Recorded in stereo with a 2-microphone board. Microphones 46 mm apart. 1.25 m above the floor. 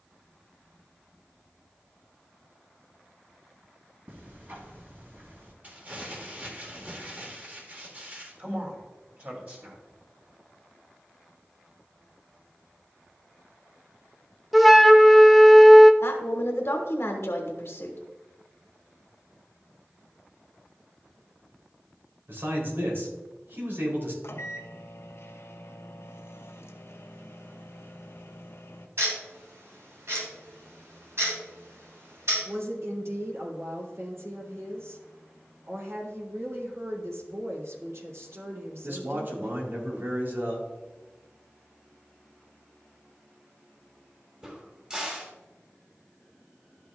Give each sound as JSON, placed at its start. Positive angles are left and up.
{"t": 4.1, "sound": "ticking", "side_deg": -50, "distance_m": 2.5}
{"t": 5.6, "sound": "crumpling", "side_deg": -35, "distance_m": 1.6}
{"t": 8.4, "sound": "a man speaking", "side_deg": -35, "distance_m": 2.5}
{"t": 14.5, "sound": "a flute", "side_deg": 0, "distance_m": 0.5}
{"t": 16.0, "sound": "a woman speaking", "side_deg": 70, "distance_m": 1.3}
{"t": 22.3, "sound": "a man speaking", "side_deg": -50, "distance_m": 3.5}
{"t": 24.2, "sound": "a microwave", "side_deg": 65, "distance_m": 0.7}
{"t": 29.0, "sound": "ticking", "side_deg": -75, "distance_m": 3.5}
{"t": 32.5, "sound": "a woman speaking", "side_deg": -85, "distance_m": 3.0}
{"t": 38.8, "sound": "a man speaking", "side_deg": -50, "distance_m": 1.8}
{"t": 44.4, "sound": "a crack", "side_deg": -20, "distance_m": 1.8}